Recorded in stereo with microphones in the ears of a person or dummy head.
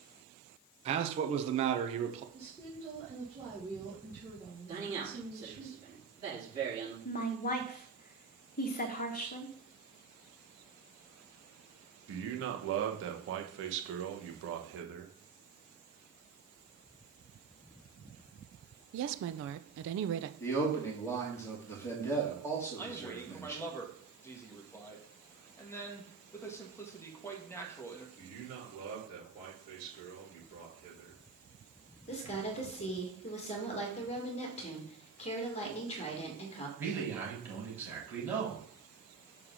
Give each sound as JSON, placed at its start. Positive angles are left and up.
{"t": 0.8, "sound": "a man speaking", "side_deg": -35, "distance_m": 1.1}
{"t": 2.3, "sound": "a woman speaking", "side_deg": -15, "distance_m": 2.0}
{"t": 4.7, "sound": "a man speaking", "side_deg": -35, "distance_m": 4.0}
{"t": 7.0, "sound": "a woman speaking", "side_deg": 40, "distance_m": 0.8}
{"t": 12.1, "sound": "a man speaking", "side_deg": -70, "distance_m": 1.3}
{"t": 18.9, "sound": "a woman speaking", "side_deg": -65, "distance_m": 0.6}
{"t": 20.4, "sound": "a man speaking", "side_deg": 10, "distance_m": 2.5}
{"t": 22.8, "sound": "a man speaking", "side_deg": 10, "distance_m": 1.4}
{"t": 28.2, "sound": "a man speaking", "side_deg": -45, "distance_m": 4.5}
{"t": 32.1, "sound": "a woman speaking", "side_deg": 30, "distance_m": 2.0}
{"t": 36.8, "sound": "a man speaking", "side_deg": -20, "distance_m": 3.5}